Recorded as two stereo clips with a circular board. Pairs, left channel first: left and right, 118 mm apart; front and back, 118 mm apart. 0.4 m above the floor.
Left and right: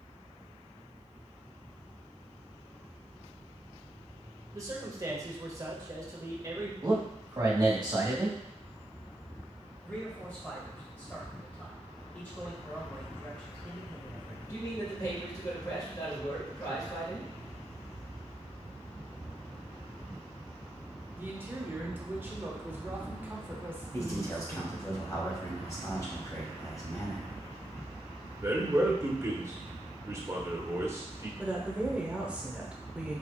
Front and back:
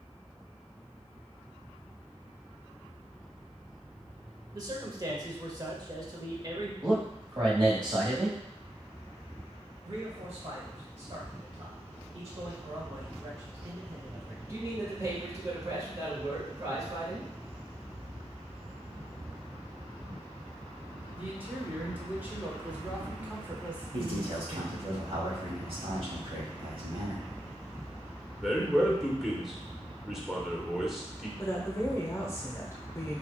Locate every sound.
4.5 s a man speaking: 140° right, 1.2 m
6.8 s a man speaking: 140° right, 2.0 m
9.8 s a man speaking: 160° left, 2 m
14.5 s a man speaking: 135° left, 1.9 m
21.2 s a man speaking: 130° right, 1.0 m
23.9 s a man speaking: 150° left, 1.7 m
28.4 s a man speaking: 95° right, 1.1 m
31.4 s a woman speaking: 25° right, 0.9 m